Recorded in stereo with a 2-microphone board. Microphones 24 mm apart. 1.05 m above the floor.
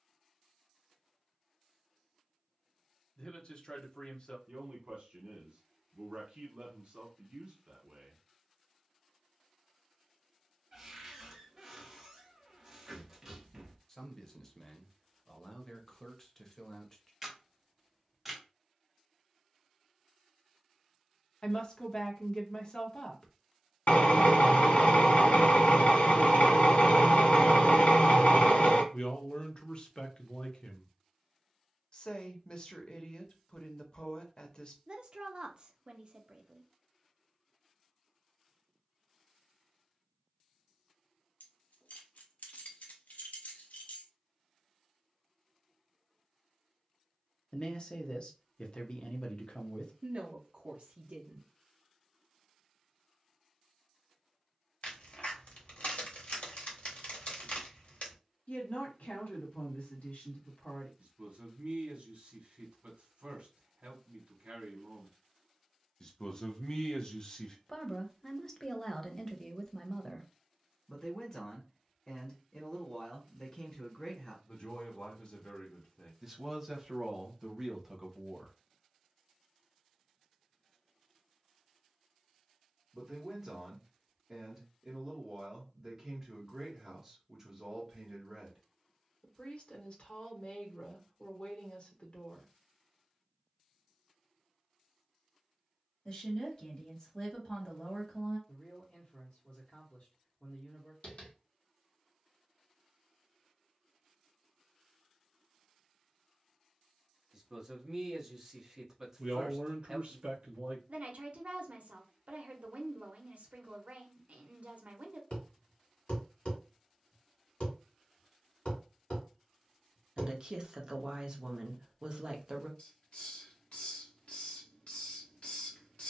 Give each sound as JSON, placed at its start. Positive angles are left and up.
{"t": 3.2, "sound": "a man speaking", "side_deg": 45, "distance_m": 0.8}
{"t": 4.5, "sound": "a man speaking", "side_deg": -35, "distance_m": 1.0}
{"t": 10.7, "sound": "a cupboard door", "side_deg": -15, "distance_m": 0.9}
{"t": 13.9, "sound": "a man speaking", "side_deg": 20, "distance_m": 0.7}
{"t": 17.2, "sound": "a camera shutter", "side_deg": -5, "distance_m": 0.9}
{"t": 21.4, "sound": "a woman speaking", "side_deg": 35, "distance_m": 0.8}
{"t": 23.9, "sound": "a drill", "side_deg": 80, "distance_m": 0.6}
{"t": 28.9, "sound": "a man speaking", "side_deg": 45, "distance_m": 0.6}
{"t": 31.9, "sound": "a woman speaking", "side_deg": 40, "distance_m": 0.7}
{"t": 34.9, "sound": "a woman speaking", "side_deg": -35, "distance_m": 0.5}
{"t": 41.4, "sound": "keys jangling", "side_deg": 75, "distance_m": 0.6}
{"t": 47.5, "sound": "a man speaking", "side_deg": 45, "distance_m": 0.7}
{"t": 50.0, "sound": "a woman speaking", "side_deg": -60, "distance_m": 0.6}
{"t": 54.8, "sound": "a crack", "side_deg": 70, "distance_m": 1.0}
{"t": 58.5, "sound": "a woman speaking", "side_deg": 75, "distance_m": 1.3}
{"t": 61.0, "sound": "a man speaking", "side_deg": -60, "distance_m": 1.0}
{"t": 66.0, "sound": "a man speaking", "side_deg": 30, "distance_m": 0.5}
{"t": 67.7, "sound": "a woman speaking", "side_deg": 20, "distance_m": 0.7}
{"t": 70.9, "sound": "a man speaking", "side_deg": 35, "distance_m": 1.1}
{"t": 74.5, "sound": "a man speaking", "side_deg": 50, "distance_m": 0.7}
{"t": 76.2, "sound": "a man speaking", "side_deg": -10, "distance_m": 0.8}
{"t": 82.9, "sound": "a man speaking", "side_deg": -25, "distance_m": 1.0}
{"t": 89.2, "sound": "a woman speaking", "side_deg": 60, "distance_m": 0.9}
{"t": 96.0, "sound": "a woman speaking", "side_deg": 35, "distance_m": 1.2}
{"t": 98.5, "sound": "a man speaking", "side_deg": 55, "distance_m": 1.0}
{"t": 101.0, "sound": "tapping", "side_deg": 50, "distance_m": 1.0}
{"t": 107.3, "sound": "a man speaking", "side_deg": -20, "distance_m": 0.8}
{"t": 109.2, "sound": "a man speaking", "side_deg": -50, "distance_m": 0.9}
{"t": 110.9, "sound": "a woman speaking", "side_deg": -65, "distance_m": 0.8}
{"t": 115.3, "sound": "a thud", "side_deg": 45, "distance_m": 1.5}
{"t": 120.2, "sound": "a woman speaking", "side_deg": -35, "distance_m": 0.7}
{"t": 122.8, "sound": "a hiss", "side_deg": 50, "distance_m": 1.0}